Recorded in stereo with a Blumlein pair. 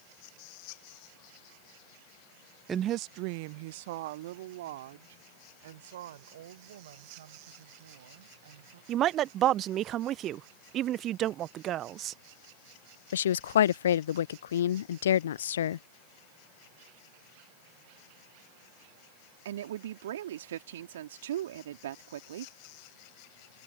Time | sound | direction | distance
2.7 | a woman speaking | 20° right | ?
8.9 | a woman speaking | 30° right | ?
13.1 | a woman speaking | 65° left | ?
19.4 | a woman speaking | 60° right | ?